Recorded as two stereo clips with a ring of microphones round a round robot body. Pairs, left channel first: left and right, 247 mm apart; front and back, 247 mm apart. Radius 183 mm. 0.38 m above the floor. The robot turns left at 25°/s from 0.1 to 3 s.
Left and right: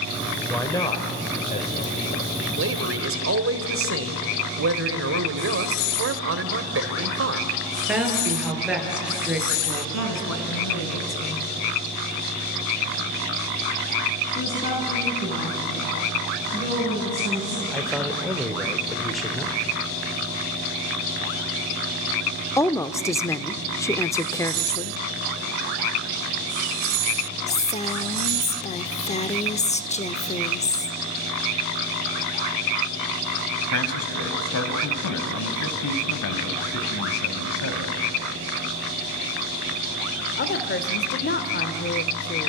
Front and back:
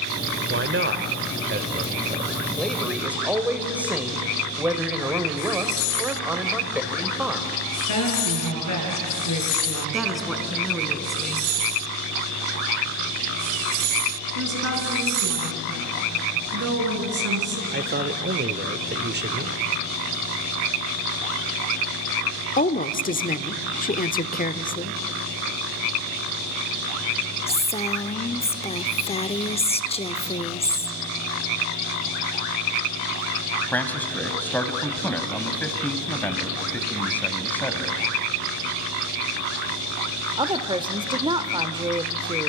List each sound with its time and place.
0.5 s a man speaking: 170° left, 1.9 m; by 2.4 s 125° left, 1.9 m
2.6 s a man speaking: 85° right, 1.9 m; by 7.5 s 95° right, 1.9 m
7.9 s a woman speaking: 5° right, 7 m
9.9 s a woman speaking: 90° left, 4 m
14.3 s a woman speaking: 160° left, 6 m
17.7 s a man speaking: straight behind, 1.4 m
22.6 s a woman speaking: 20° left, 1.0 m
27.5 s a woman speaking: 50° left, 0.9 m
33.7 s a man speaking: 85° left, 3 m
40.4 s a woman speaking: 115° left, 1.4 m